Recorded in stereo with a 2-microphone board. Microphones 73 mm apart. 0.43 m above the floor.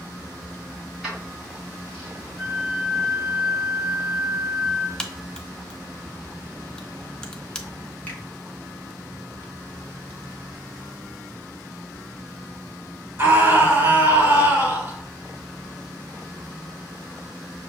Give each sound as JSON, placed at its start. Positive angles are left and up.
{"t": 1.0, "sound": "keys jangling", "side_deg": 0, "distance_m": 1.8}
{"t": 2.4, "sound": "a flute", "side_deg": 5, "distance_m": 1.1}
{"t": 5.0, "sound": "a crack", "side_deg": 15, "distance_m": 0.5}
{"t": 8.1, "sound": "a finger snap", "side_deg": 25, "distance_m": 1.1}
{"t": 13.2, "sound": "a scream", "side_deg": -30, "distance_m": 1.6}